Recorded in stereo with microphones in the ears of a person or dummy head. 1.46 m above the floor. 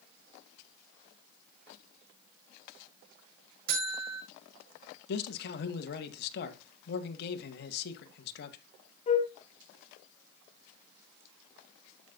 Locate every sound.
3.7 s a buzzer: 45° right (ahead or behind), 5.5 m
5.1 s a man speaking: 50° left (ahead or behind), 1.8 m
9.1 s a flute: 40° left (ahead or behind), 1.1 m